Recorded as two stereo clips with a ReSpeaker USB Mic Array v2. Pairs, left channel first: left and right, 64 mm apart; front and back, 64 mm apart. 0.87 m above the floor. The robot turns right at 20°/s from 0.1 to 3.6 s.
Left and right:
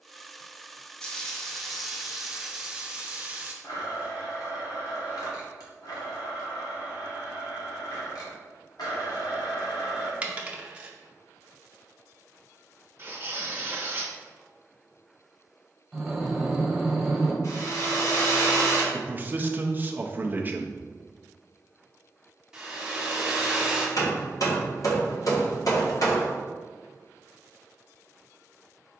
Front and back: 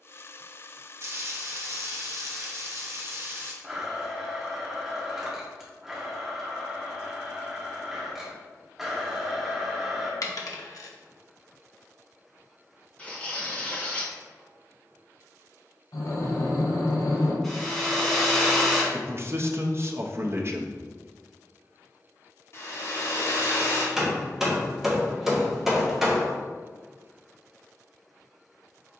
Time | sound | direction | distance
1.0 | frying | 165° left | 0.7 m
3.6 | a blender | 95° left | 1.0 m
10.2 | a dropped coin | 20° right | 0.7 m
13.0 | tearing paper | 65° right | 1.0 m
15.9 | breathing | straight ahead | 1.1 m
17.4 | a hair dryer | 85° left | 1.2 m
18.9 | a man speaking | 145° right | 0.5 m
22.5 | a hair dryer | 15° right | 0.9 m
24.0 | hammering | 95° left | 1.0 m